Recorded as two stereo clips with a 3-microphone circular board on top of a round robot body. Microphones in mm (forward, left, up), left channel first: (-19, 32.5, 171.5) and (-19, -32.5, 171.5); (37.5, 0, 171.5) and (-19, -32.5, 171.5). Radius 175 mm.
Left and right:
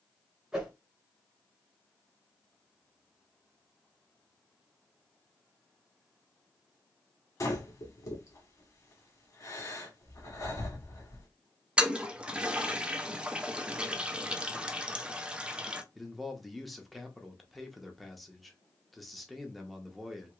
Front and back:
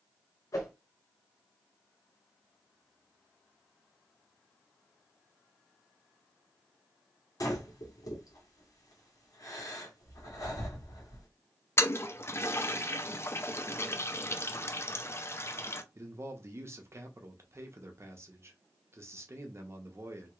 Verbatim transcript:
It involved the use of capital to pay for their passage, to sustain them on the voyage.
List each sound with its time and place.
0.5 s a whoosh: 10° right, 0.6 m
7.4 s breathing: 50° left, 2 m
11.8 s a toilet flushing: 20° right, 0.8 m
15.9 s a man speaking: straight behind, 1.0 m